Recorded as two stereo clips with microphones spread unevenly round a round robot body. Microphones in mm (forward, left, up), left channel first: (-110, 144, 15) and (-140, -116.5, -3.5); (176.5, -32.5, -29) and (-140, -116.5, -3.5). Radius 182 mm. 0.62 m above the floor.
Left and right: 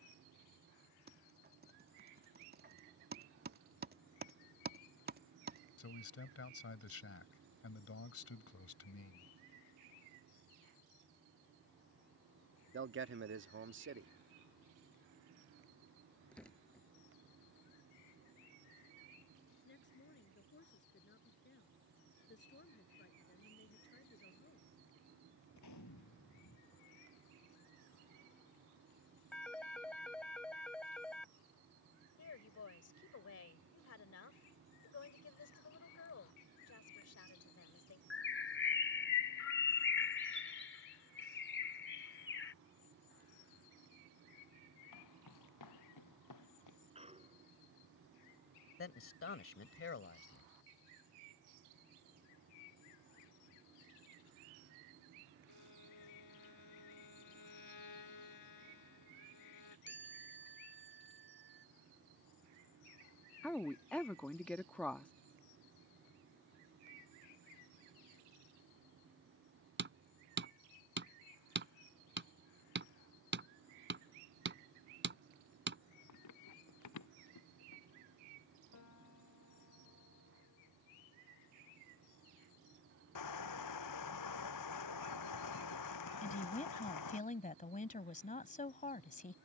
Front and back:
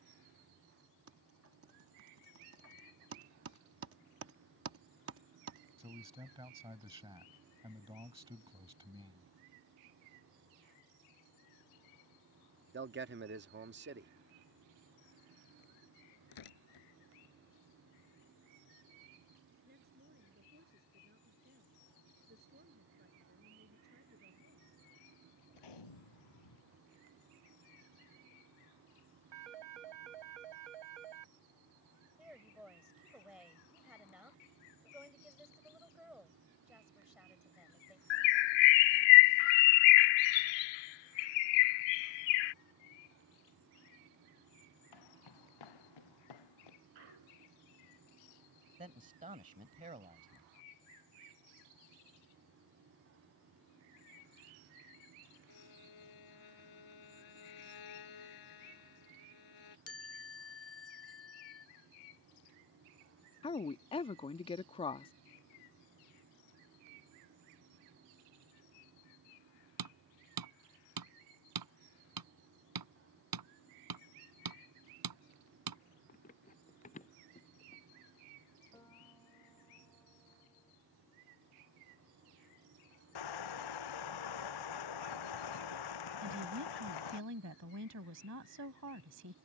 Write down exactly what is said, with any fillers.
So we stepped outside the shack, and the dog stood close to me. They'll get him at his home city. Next morning, the horses could not be found. The storm had frightened them, and they returned to their home. Here, you boys, keep away. We've had enough. We're going to give this to the little girl, Jasper shouted to them as they... Then astonishment paralyzed him. How are we ever going to get across? And he went home feeling that the winter was not so hard as he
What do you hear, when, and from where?
1.1 s typing on a keyboard: 130° right
5.8 s a man speaking: 120° left
12.7 s a man speaking: 110° right
16.3 s tearing paper: straight ahead
19.6 s a woman speaking: 130° left
25.5 s a gunshot: 35° left
29.3 s a phone ringing: 170° left
32.2 s a woman speaking: 110° left
38.1 s a bird: 20° left
44.9 s footsteps: 50° left; by 46.8 s 40° left
47.0 s a clunk: 165° right
48.8 s a man speaking: 125° left
55.5 s a violin: 50° left
59.9 s a chime: 35° right
63.4 s a woman speaking: 5° right
69.8 s hammering: 145° right
76.1 s running footsteps: 85° left; by 77.8 s 90° left
78.7 s a piano: 95° left
83.2 s crushing: 50° left
86.2 s a woman speaking: 145° left